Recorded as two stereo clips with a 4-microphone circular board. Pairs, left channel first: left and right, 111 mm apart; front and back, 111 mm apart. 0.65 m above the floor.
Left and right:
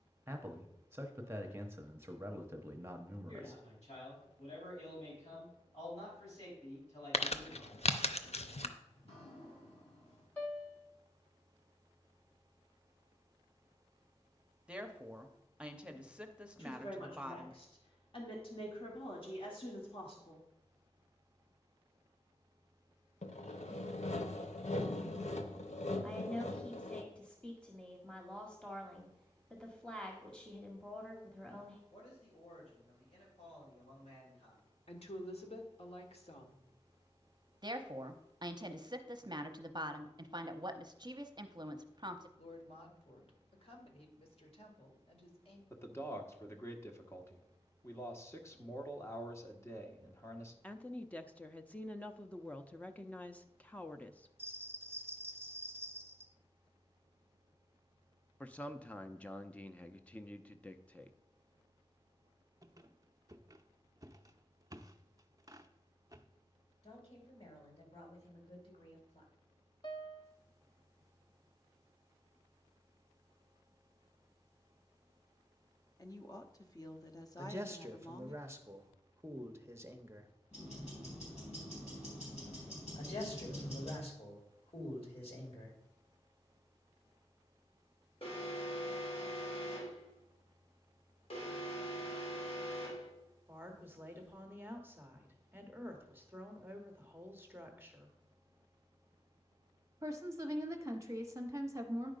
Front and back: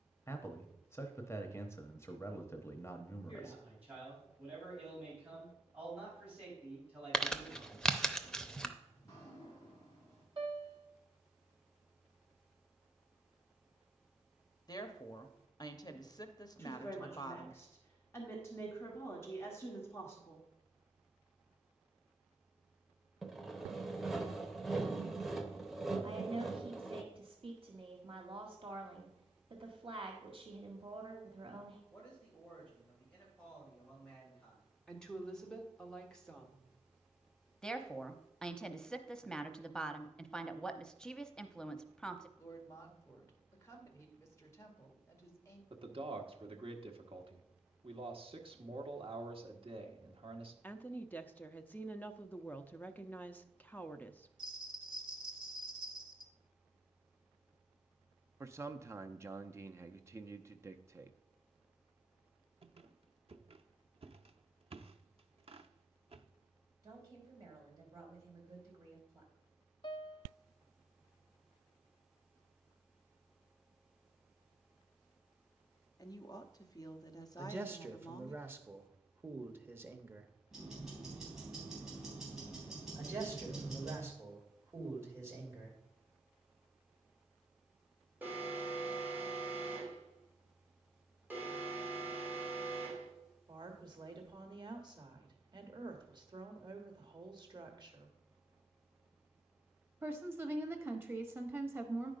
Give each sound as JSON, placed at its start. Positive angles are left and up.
{"t": 0.3, "sound": "a man speaking", "azimuth_deg": -45, "distance_m": 0.8}
{"t": 3.3, "sound": "a man speaking", "azimuth_deg": 105, "distance_m": 4.5}
{"t": 7.1, "sound": "crumpling", "azimuth_deg": 85, "distance_m": 0.6}
{"t": 8.9, "sound": "dripping", "azimuth_deg": 65, "distance_m": 3.5}
{"t": 10.4, "sound": "a piano", "azimuth_deg": 165, "distance_m": 1.4}
{"t": 14.7, "sound": "a woman speaking", "azimuth_deg": -15, "distance_m": 0.9}
{"t": 16.6, "sound": "a woman speaking", "azimuth_deg": 65, "distance_m": 1.7}
{"t": 23.2, "sound": "sawing", "azimuth_deg": 90, "distance_m": 0.8}
{"t": 26.0, "sound": "a woman speaking", "azimuth_deg": 170, "distance_m": 1.6}
{"t": 31.9, "sound": "a man speaking", "azimuth_deg": 80, "distance_m": 3.0}
{"t": 34.9, "sound": "a woman speaking", "azimuth_deg": 85, "distance_m": 1.4}
{"t": 37.6, "sound": "a woman speaking", "azimuth_deg": -80, "distance_m": 0.8}
{"t": 42.4, "sound": "a woman speaking", "azimuth_deg": 65, "distance_m": 1.8}
{"t": 45.7, "sound": "a man speaking", "azimuth_deg": 150, "distance_m": 1.1}
{"t": 50.6, "sound": "a woman speaking", "azimuth_deg": 45, "distance_m": 0.6}
{"t": 54.4, "sound": "a bell", "azimuth_deg": -150, "distance_m": 0.8}
{"t": 58.4, "sound": "a man speaking", "azimuth_deg": 150, "distance_m": 0.5}
{"t": 62.6, "sound": "a squeak", "azimuth_deg": -150, "distance_m": 0.5}
{"t": 66.8, "sound": "a woman speaking", "azimuth_deg": 120, "distance_m": 3.0}
{"t": 69.8, "sound": "a piano", "azimuth_deg": 45, "distance_m": 0.7}
{"t": 76.0, "sound": "a woman speaking", "azimuth_deg": 45, "distance_m": 0.8}
{"t": 77.4, "sound": "a man speaking", "azimuth_deg": -130, "distance_m": 0.8}
{"t": 80.5, "sound": "ticking", "azimuth_deg": 90, "distance_m": 4.0}
{"t": 83.0, "sound": "a man speaking", "azimuth_deg": 115, "distance_m": 2.5}
{"t": 88.2, "sound": "an alarm", "azimuth_deg": 110, "distance_m": 2.5}
{"t": 93.5, "sound": "a woman speaking", "azimuth_deg": -155, "distance_m": 1.3}
{"t": 100.0, "sound": "a woman speaking", "azimuth_deg": -125, "distance_m": 1.1}